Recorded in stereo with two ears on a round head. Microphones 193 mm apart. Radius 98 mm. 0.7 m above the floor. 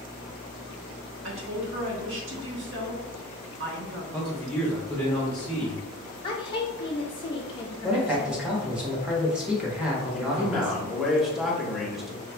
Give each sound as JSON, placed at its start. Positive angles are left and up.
{"t": 1.2, "sound": "a woman speaking", "side_deg": -60, "distance_m": 1.2}
{"t": 4.1, "sound": "a man speaking", "side_deg": 5, "distance_m": 0.9}
{"t": 6.2, "sound": "a woman speaking", "side_deg": 25, "distance_m": 1.0}
{"t": 7.8, "sound": "a man speaking", "side_deg": -5, "distance_m": 1.0}
{"t": 10.1, "sound": "a man speaking", "side_deg": 0, "distance_m": 1.1}